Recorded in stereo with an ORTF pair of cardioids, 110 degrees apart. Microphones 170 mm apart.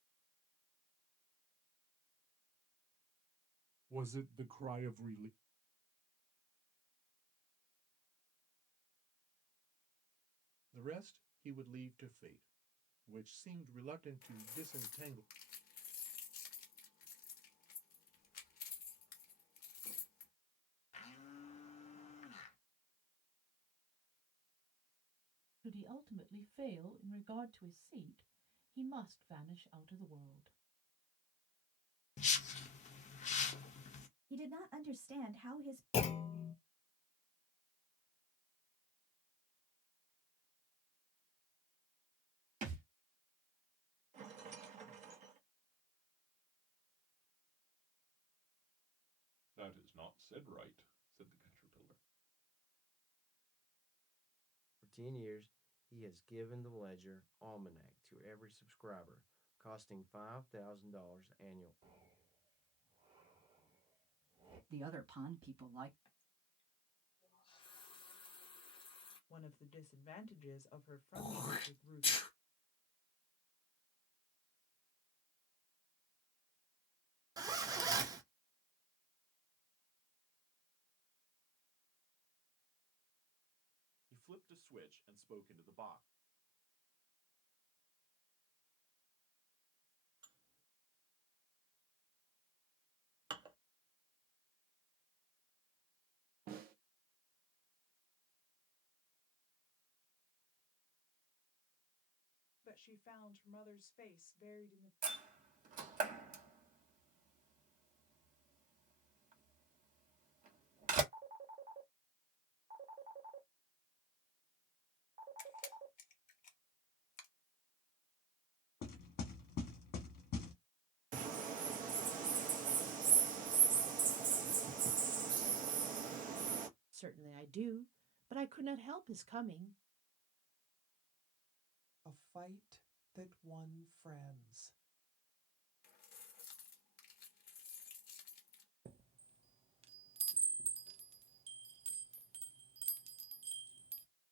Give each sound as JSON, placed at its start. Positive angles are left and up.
{"t": 3.9, "sound": "a man speaking", "azimuth_deg": -10, "distance_m": 0.9}
{"t": 10.7, "sound": "a man speaking", "azimuth_deg": -45, "distance_m": 0.8}
{"t": 14.2, "sound": "keys jangling", "azimuth_deg": 60, "distance_m": 1.1}
{"t": 20.9, "sound": "a blender", "azimuth_deg": 40, "distance_m": 0.8}
{"t": 25.6, "sound": "a woman speaking", "azimuth_deg": -30, "distance_m": 1.6}
{"t": 32.2, "sound": "a whoosh", "azimuth_deg": 40, "distance_m": 0.8}
{"t": 34.3, "sound": "a woman speaking", "azimuth_deg": -15, "distance_m": 1.3}
{"t": 35.9, "sound": "a clunk", "azimuth_deg": 35, "distance_m": 0.5}
{"t": 42.6, "sound": "a thud", "azimuth_deg": -45, "distance_m": 1.5}
{"t": 44.1, "sound": "a rattle", "azimuth_deg": -40, "distance_m": 1.0}
{"t": 49.6, "sound": "a man speaking", "azimuth_deg": -45, "distance_m": 1.5}
{"t": 54.8, "sound": "a man speaking", "azimuth_deg": 0, "distance_m": 0.9}
{"t": 61.8, "sound": "breathing", "azimuth_deg": -30, "distance_m": 1.5}
{"t": 64.7, "sound": "a woman speaking", "azimuth_deg": -30, "distance_m": 1.7}
{"t": 66.0, "sound": "a running tap", "azimuth_deg": 30, "distance_m": 0.8}
{"t": 69.3, "sound": "a woman speaking", "azimuth_deg": 40, "distance_m": 0.9}
{"t": 71.2, "sound": "throat clearing", "azimuth_deg": 35, "distance_m": 1.0}
{"t": 77.4, "sound": "a zipper", "azimuth_deg": -20, "distance_m": 0.6}
{"t": 84.1, "sound": "a man speaking", "azimuth_deg": -60, "distance_m": 0.9}
{"t": 90.2, "sound": "dishes clattering", "azimuth_deg": -25, "distance_m": 0.8}
{"t": 96.5, "sound": "a snare drum", "azimuth_deg": -60, "distance_m": 0.6}
{"t": 102.6, "sound": "a woman speaking", "azimuth_deg": 55, "distance_m": 1.0}
{"t": 105.0, "sound": "a door slam", "azimuth_deg": -50, "distance_m": 1.3}
{"t": 111.1, "sound": "a phone ringing", "azimuth_deg": -40, "distance_m": 1.3}
{"t": 115.4, "sound": "a camera shutter", "azimuth_deg": 50, "distance_m": 0.9}
{"t": 118.8, "sound": "knocking", "azimuth_deg": 65, "distance_m": 1.4}
{"t": 121.1, "sound": "a bird", "azimuth_deg": -50, "distance_m": 0.9}
{"t": 126.9, "sound": "a woman speaking", "azimuth_deg": -40, "distance_m": 0.7}
{"t": 132.1, "sound": "a woman speaking", "azimuth_deg": -25, "distance_m": 1.3}
{"t": 135.8, "sound": "keys jangling", "azimuth_deg": 60, "distance_m": 1.0}
{"t": 138.8, "sound": "a chime", "azimuth_deg": -35, "distance_m": 0.5}